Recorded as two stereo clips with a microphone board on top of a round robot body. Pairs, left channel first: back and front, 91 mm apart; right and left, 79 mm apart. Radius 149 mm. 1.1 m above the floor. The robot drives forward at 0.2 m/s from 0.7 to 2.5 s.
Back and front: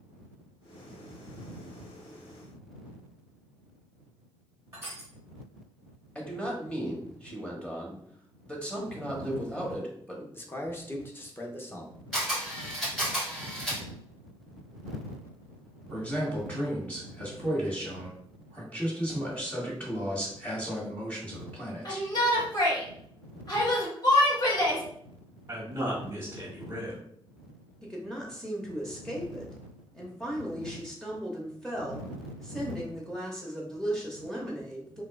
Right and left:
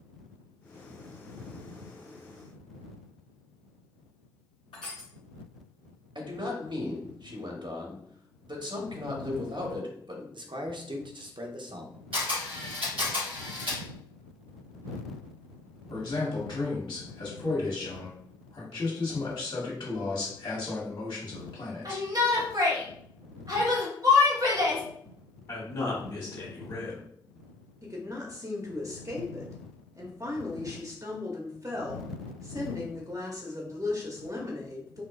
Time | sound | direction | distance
4.7 | crushing | 60° right | 0.7 m
6.2 | a man speaking | 105° left | 1.1 m
10.3 | a man speaking | 110° left | 0.5 m
12.1 | a camera shutter | 95° left | 1.5 m
15.9 | a man speaking | 110° right | 1.8 m
21.9 | a shout | 135° left | 1.2 m
25.5 | a man speaking | 55° right | 1.3 m
27.8 | a woman speaking | 100° left | 0.8 m